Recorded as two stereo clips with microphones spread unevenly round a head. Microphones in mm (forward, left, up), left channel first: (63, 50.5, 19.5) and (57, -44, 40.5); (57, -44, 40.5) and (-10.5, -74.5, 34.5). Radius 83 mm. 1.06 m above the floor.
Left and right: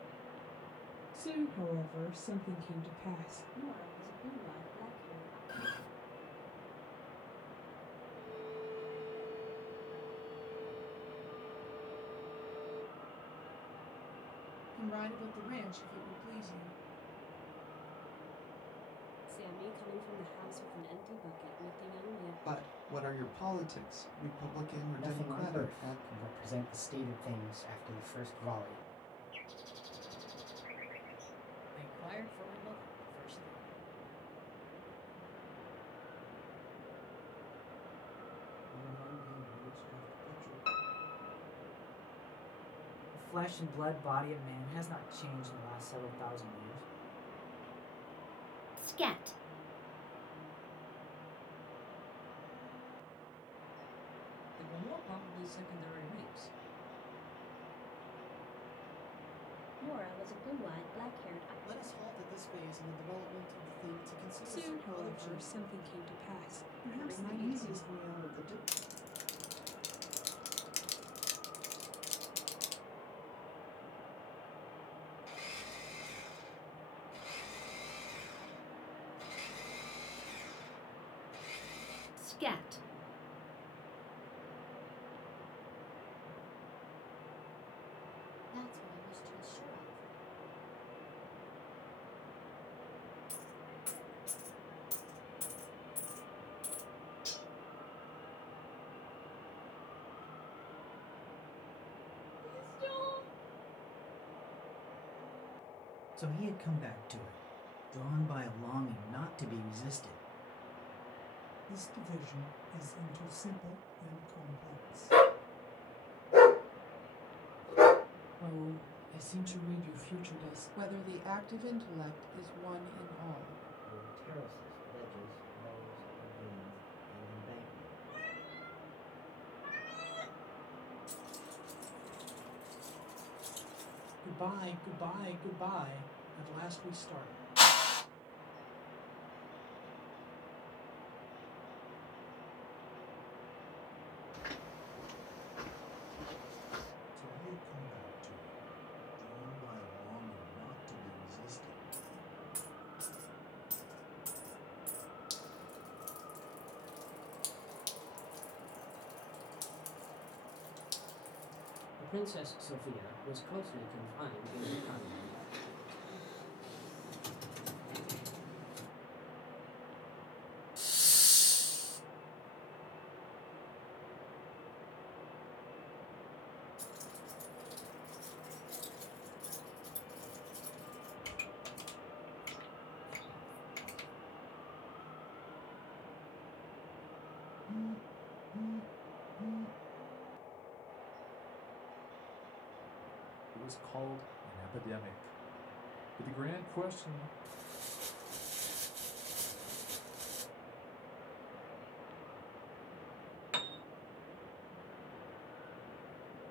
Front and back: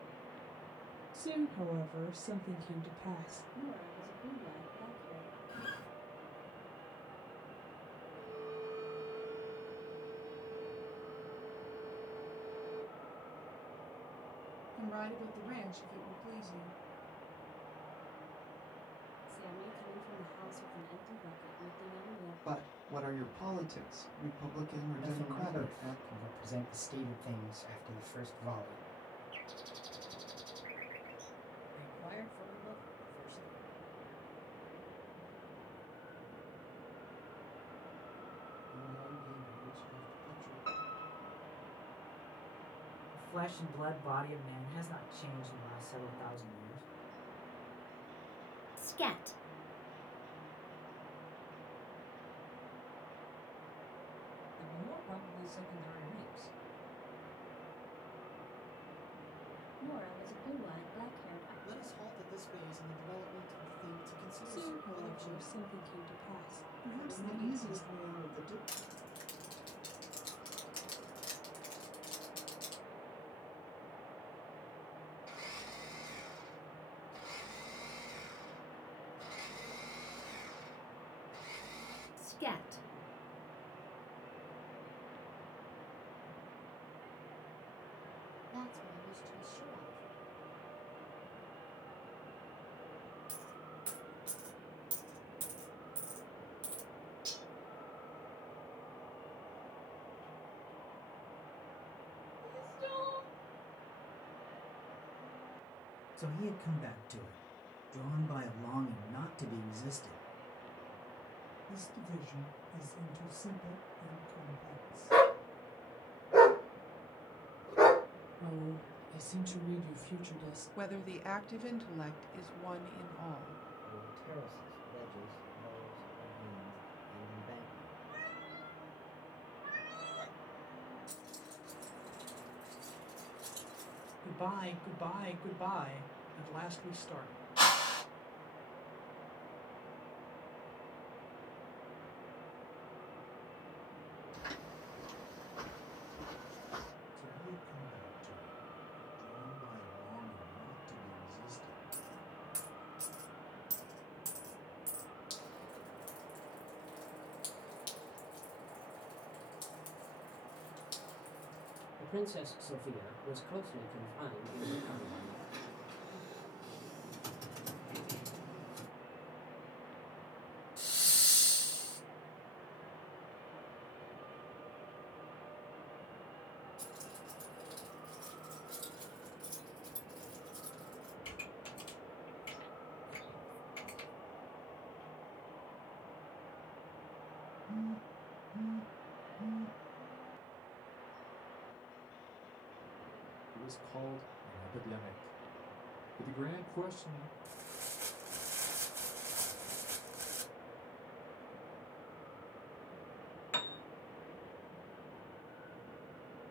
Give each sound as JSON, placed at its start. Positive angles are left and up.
{"t": 1.1, "sound": "a woman speaking", "azimuth_deg": 175, "distance_m": 0.6}
{"t": 3.5, "sound": "a woman speaking", "azimuth_deg": 145, "distance_m": 1.4}
{"t": 5.5, "sound": "a guitar", "azimuth_deg": 40, "distance_m": 0.6}
{"t": 8.2, "sound": "a violin", "azimuth_deg": -110, "distance_m": 0.7}
{"t": 14.7, "sound": "a woman speaking", "azimuth_deg": 145, "distance_m": 1.2}
{"t": 19.3, "sound": "a woman speaking", "azimuth_deg": 75, "distance_m": 0.9}
{"t": 22.4, "sound": "a woman speaking", "azimuth_deg": 125, "distance_m": 1.0}
{"t": 25.0, "sound": "a man speaking", "azimuth_deg": 155, "distance_m": 1.6}
{"t": 29.3, "sound": "a bird", "azimuth_deg": -155, "distance_m": 0.7}
{"t": 31.8, "sound": "a man speaking", "azimuth_deg": 10, "distance_m": 0.8}
{"t": 38.7, "sound": "a man speaking", "azimuth_deg": 165, "distance_m": 1.4}
{"t": 40.7, "sound": "a piano", "azimuth_deg": 75, "distance_m": 0.7}
{"t": 43.1, "sound": "a man speaking", "azimuth_deg": 45, "distance_m": 1.0}
{"t": 48.8, "sound": "a woman speaking", "azimuth_deg": -5, "distance_m": 0.7}
{"t": 54.6, "sound": "a man speaking", "azimuth_deg": 90, "distance_m": 1.2}
{"t": 59.8, "sound": "a woman speaking", "azimuth_deg": 15, "distance_m": 1.1}
{"t": 61.6, "sound": "a man speaking", "azimuth_deg": 60, "distance_m": 1.0}
{"t": 64.5, "sound": "a woman speaking", "azimuth_deg": 5, "distance_m": 0.6}
{"t": 66.8, "sound": "a woman speaking", "azimuth_deg": -175, "distance_m": 2.0}
{"t": 68.7, "sound": "crushing", "azimuth_deg": 70, "distance_m": 0.5}
{"t": 75.2, "sound": "a blender", "azimuth_deg": 125, "distance_m": 1.3}
{"t": 82.2, "sound": "a woman speaking", "azimuth_deg": 10, "distance_m": 0.5}
{"t": 88.5, "sound": "a woman speaking", "azimuth_deg": 130, "distance_m": 1.9}
{"t": 93.3, "sound": "a dropped coin", "azimuth_deg": -175, "distance_m": 1.9}
{"t": 97.2, "sound": "cutlery clinking", "azimuth_deg": 160, "distance_m": 1.7}
{"t": 102.4, "sound": "crying", "azimuth_deg": 145, "distance_m": 0.6}
{"t": 106.2, "sound": "a man speaking", "azimuth_deg": 45, "distance_m": 0.7}
{"t": 111.7, "sound": "a man speaking", "azimuth_deg": 50, "distance_m": 1.2}
{"t": 115.1, "sound": "a dog barking", "azimuth_deg": 110, "distance_m": 1.2}
{"t": 118.4, "sound": "a woman speaking", "azimuth_deg": 180, "distance_m": 1.6}
{"t": 120.8, "sound": "a woman speaking", "azimuth_deg": -55, "distance_m": 0.6}
{"t": 123.8, "sound": "a man speaking", "azimuth_deg": -160, "distance_m": 1.1}
{"t": 128.1, "sound": "a cat meowing", "azimuth_deg": 140, "distance_m": 0.7}
{"t": 131.1, "sound": "keys jangling", "azimuth_deg": 150, "distance_m": 1.7}
{"t": 134.2, "sound": "a man speaking", "azimuth_deg": -50, "distance_m": 1.2}
{"t": 137.6, "sound": "a whoosh", "azimuth_deg": 60, "distance_m": 0.6}
{"t": 144.3, "sound": "footsteps", "azimuth_deg": 180, "distance_m": 2.0}
{"t": 147.2, "sound": "a man speaking", "azimuth_deg": 45, "distance_m": 1.2}
{"t": 151.9, "sound": "a dropped coin", "azimuth_deg": -150, "distance_m": 1.0}
{"t": 155.3, "sound": "dripping", "azimuth_deg": 35, "distance_m": 0.8}
{"t": 162.0, "sound": "a man speaking", "azimuth_deg": 135, "distance_m": 0.7}
{"t": 164.4, "sound": "typing on a keyboard", "azimuth_deg": 140, "distance_m": 1.6}
{"t": 170.8, "sound": "a hiss", "azimuth_deg": 105, "distance_m": 1.3}
{"t": 176.8, "sound": "keys jangling", "azimuth_deg": 150, "distance_m": 1.6}
{"t": 181.2, "sound": "a pop", "azimuth_deg": 35, "distance_m": 1.1}
{"t": 187.7, "sound": "a phone buzzing", "azimuth_deg": 120, "distance_m": 0.8}
{"t": 193.6, "sound": "a man speaking", "azimuth_deg": 35, "distance_m": 0.7}
{"t": 197.4, "sound": "tearing paper", "azimuth_deg": -100, "distance_m": 0.8}
{"t": 203.5, "sound": "a piano", "azimuth_deg": -35, "distance_m": 0.6}